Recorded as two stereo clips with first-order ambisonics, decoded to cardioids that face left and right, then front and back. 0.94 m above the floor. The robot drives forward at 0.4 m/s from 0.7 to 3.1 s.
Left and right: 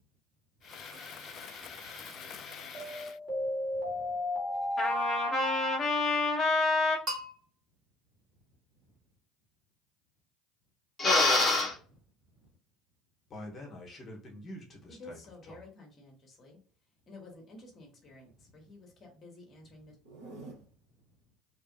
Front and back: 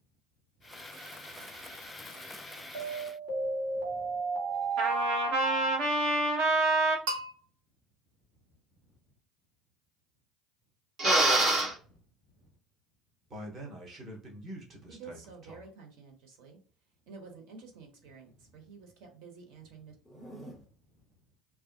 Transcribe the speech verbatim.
By then I should have been used to He this did type so of very talk. conscientiously, and it was an interesting experience, for he was kept busy answering mis-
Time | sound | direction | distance
2.7 | an alarm | 170° right | 1.3 m
4.8 | a trumpet | 160° left | 0.7 m
7.1 | a bell | 150° right | 0.9 m
11.0 | a drill | 160° left | 0.9 m
13.3 | a man speaking | 135° left | 0.9 m
14.9 | a woman speaking | 155° left | 1.0 m
20.1 | a zipper | 75° right | 1.7 m